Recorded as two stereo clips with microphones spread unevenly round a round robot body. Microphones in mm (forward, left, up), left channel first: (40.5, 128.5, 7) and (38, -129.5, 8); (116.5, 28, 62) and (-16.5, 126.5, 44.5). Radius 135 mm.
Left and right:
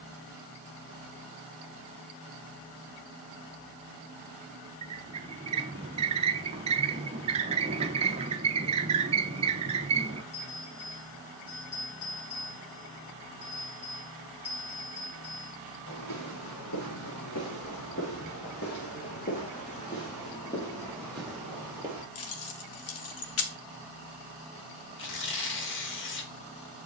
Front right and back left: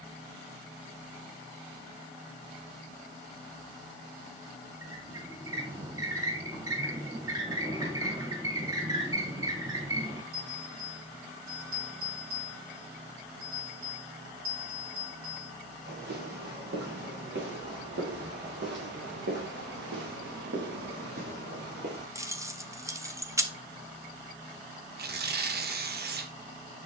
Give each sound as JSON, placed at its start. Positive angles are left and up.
{"t": 4.8, "sound": "a squeak", "azimuth_deg": -140, "distance_m": 0.5}
{"t": 10.3, "sound": "a bell", "azimuth_deg": 125, "distance_m": 5.5}
{"t": 15.9, "sound": "footsteps", "azimuth_deg": 125, "distance_m": 5.5}
{"t": 22.1, "sound": "keys jangling", "azimuth_deg": 80, "distance_m": 1.0}
{"t": 25.0, "sound": "tearing paper", "azimuth_deg": 135, "distance_m": 1.0}